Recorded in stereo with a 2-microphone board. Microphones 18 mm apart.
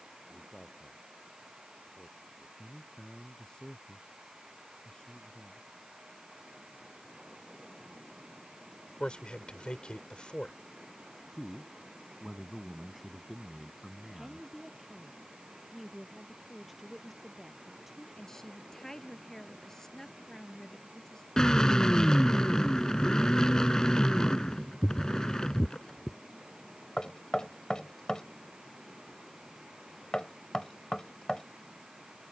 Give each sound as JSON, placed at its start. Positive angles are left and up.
{"t": 0.3, "sound": "a man speaking", "side_deg": 20}
{"t": 2.6, "sound": "a man speaking", "side_deg": 45}
{"t": 9.0, "sound": "a man speaking", "side_deg": 70}
{"t": 11.3, "sound": "a man speaking", "side_deg": -5}
{"t": 14.2, "sound": "a woman speaking", "side_deg": -5}
{"t": 18.2, "sound": "a woman speaking", "side_deg": 25}
{"t": 21.4, "sound": "a drill", "side_deg": 35}
{"t": 27.0, "sound": "knocking", "side_deg": 45}